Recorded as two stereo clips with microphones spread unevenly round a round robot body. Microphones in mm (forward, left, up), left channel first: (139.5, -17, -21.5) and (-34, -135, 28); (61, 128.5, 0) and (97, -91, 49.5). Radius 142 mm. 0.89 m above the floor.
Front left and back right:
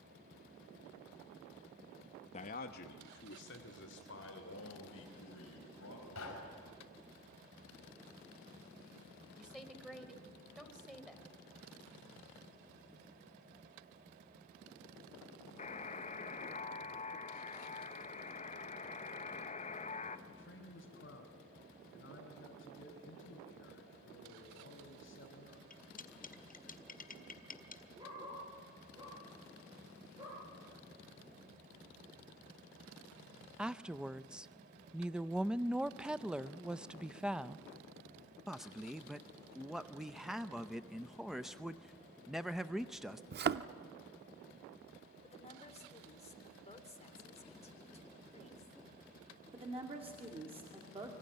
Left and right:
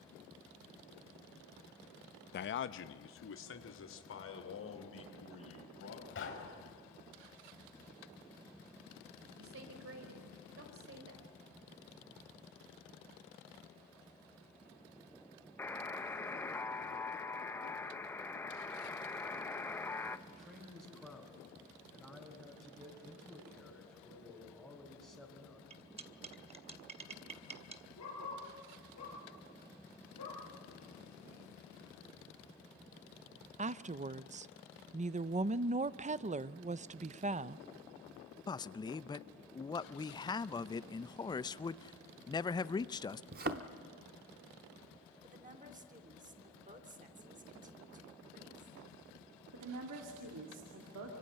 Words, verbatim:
Diogenes, who was sent as a spy long before you brought. You say degrading. Don't say that. The train was crowded, and I had to get into a carriage where there were already seven others. Afterwards, neither woman nor peddler was to be found. Possibly, but what we have of it in Horace would never have reached us. The number of students of both sexes continue to increase. But the number of students of both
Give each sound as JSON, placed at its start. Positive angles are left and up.
{"t": 2.3, "sound": "a man speaking", "azimuth_deg": 80, "distance_m": 0.5}
{"t": 6.2, "sound": "knocking", "azimuth_deg": 70, "distance_m": 5.0}
{"t": 9.3, "sound": "a woman speaking", "azimuth_deg": -55, "distance_m": 4.0}
{"t": 15.6, "sound": "a buzzer", "azimuth_deg": 35, "distance_m": 1.1}
{"t": 20.3, "sound": "a man speaking", "azimuth_deg": 5, "distance_m": 4.5}
{"t": 25.7, "sound": "cutlery clinking", "azimuth_deg": -15, "distance_m": 1.9}
{"t": 28.0, "sound": "a dog barking", "azimuth_deg": 140, "distance_m": 6.0}
{"t": 33.6, "sound": "a woman speaking", "azimuth_deg": -35, "distance_m": 0.5}
{"t": 38.5, "sound": "a man speaking", "azimuth_deg": 105, "distance_m": 0.5}
{"t": 43.3, "sound": "a thud", "azimuth_deg": -125, "distance_m": 0.7}
{"t": 45.2, "sound": "a woman speaking", "azimuth_deg": -25, "distance_m": 3.0}
{"t": 49.5, "sound": "a woman speaking", "azimuth_deg": -80, "distance_m": 2.5}